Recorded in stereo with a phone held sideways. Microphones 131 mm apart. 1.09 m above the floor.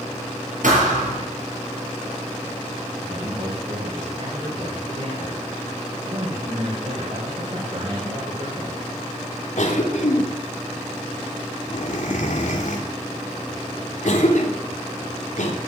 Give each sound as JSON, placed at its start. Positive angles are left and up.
{"t": 0.6, "sound": "a thud", "side_deg": -80, "distance_m": 5.5}
{"t": 3.0, "sound": "a man speaking", "side_deg": -45, "distance_m": 5.5}
{"t": 9.6, "sound": "a cough", "side_deg": 70, "distance_m": 2.5}